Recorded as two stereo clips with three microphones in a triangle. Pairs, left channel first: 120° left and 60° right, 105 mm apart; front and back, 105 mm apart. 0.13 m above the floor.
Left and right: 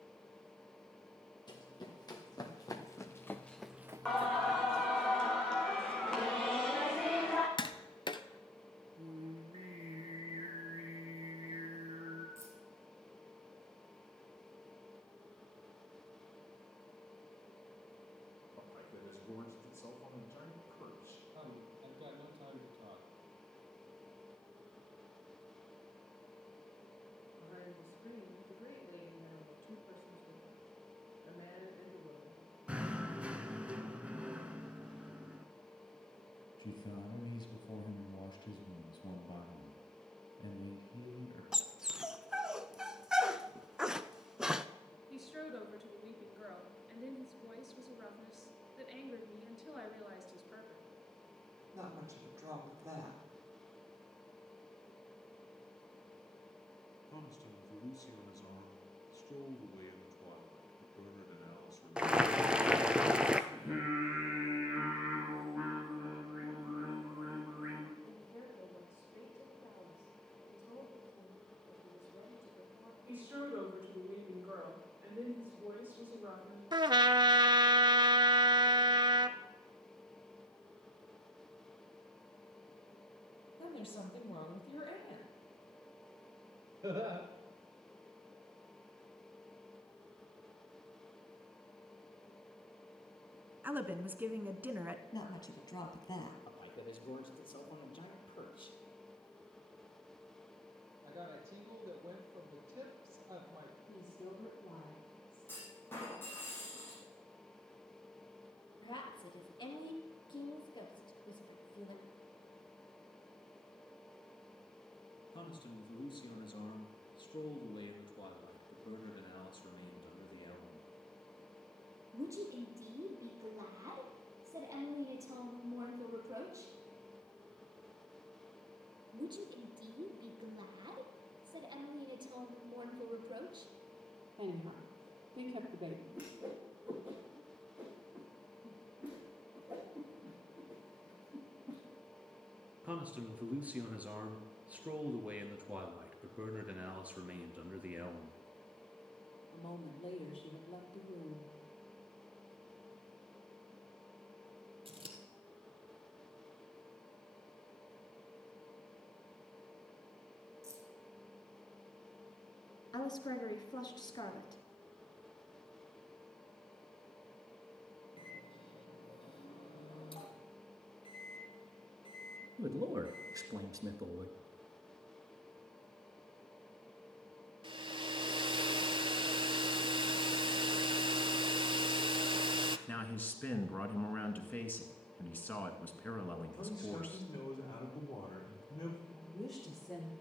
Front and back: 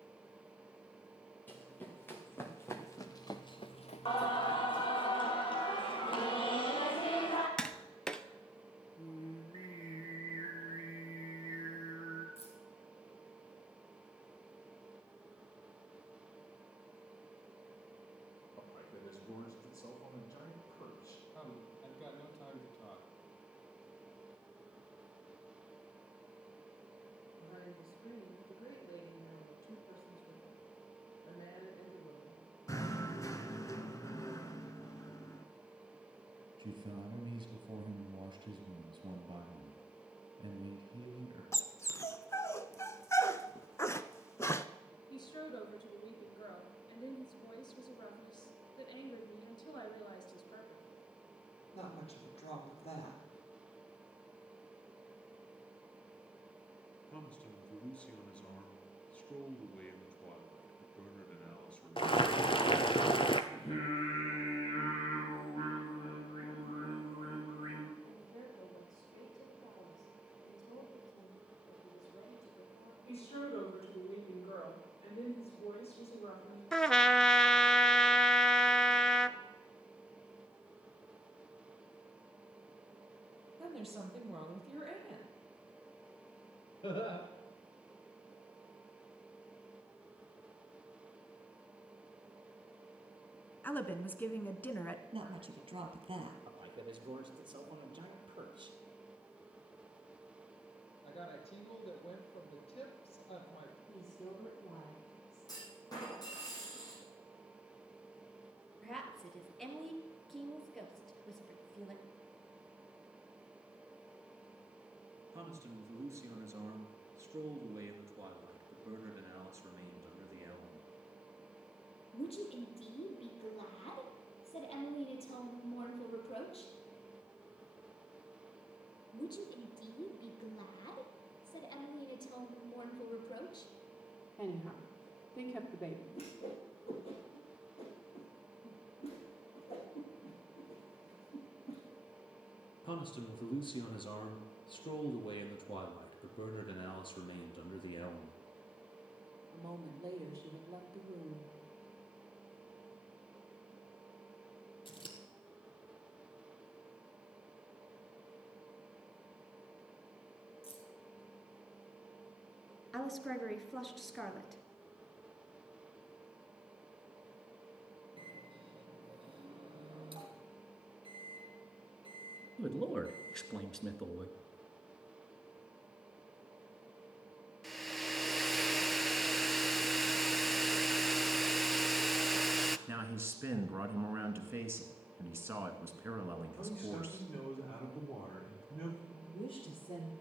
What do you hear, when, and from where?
1.5 s running footsteps: 75° left, 4 m; by 4.9 s 65° right, 1.5 m
4.0 s singing: 35° left, 2.5 m
7.6 s tapping: 80° left, 0.8 m
9.0 s singing: 40° right, 2.5 m
12.4 s keys jangling: straight ahead, 3 m
18.6 s a man speaking: 55° left, 4 m
21.4 s a man speaking: 80° right, 3 m
27.4 s a woman speaking: 50° left, 3.5 m
32.7 s knocking: 5° left, 1.0 m
36.6 s a man speaking: 150° left, 3 m
41.5 s a dog barking: 15° left, 0.6 m
45.1 s a woman speaking: 30° left, 2.5 m
51.7 s a woman speaking: 5° left, 5 m
57.1 s a man speaking: 75° left, 2 m
62.0 s boiling: 20° left, 1.0 m
63.5 s singing: 30° left, 7.5 m
68.0 s a woman speaking: 55° left, 7.5 m
73.0 s a woman speaking: 15° left, 6.5 m
76.7 s a trumpet: 85° right, 0.6 m
83.6 s a woman speaking: 90° left, 4 m
86.8 s laughter: 15° right, 2.5 m
93.6 s a woman speaking: 30° right, 1.1 m
95.1 s a woman speaking: 160° left, 2.5 m
96.5 s a man speaking: 145° left, 2.5 m
101.0 s a woman speaking: straight ahead, 3.5 m
103.9 s a woman speaking: 60° left, 6 m
105.5 s a clunk: 50° left, 6.5 m
108.8 s a woman speaking: 85° left, 3 m
115.3 s a man speaking: 130° left, 2.5 m
122.1 s a woman speaking: straight ahead, 4.5 m
129.1 s a woman speaking: 35° right, 2.5 m
134.4 s a woman speaking: 70° right, 2.5 m
136.2 s a whoosh: 15° left, 6 m
142.8 s a man speaking: 15° left, 2.5 m
149.5 s a woman speaking: 130° left, 3.5 m
154.8 s scissors: 35° right, 2.0 m
160.6 s keys jangling: 5° right, 2 m
162.9 s a woman speaking: 90° left, 1.7 m
168.2 s a microwave: 150° left, 3.5 m
172.6 s a man speaking: 80° right, 1.6 m
177.6 s a hair dryer: 90° right, 0.6 m
182.9 s a man speaking: 165° left, 1.5 m
186.5 s a man speaking: 70° left, 6.5 m
189.1 s a woman speaking: 30° left, 5.5 m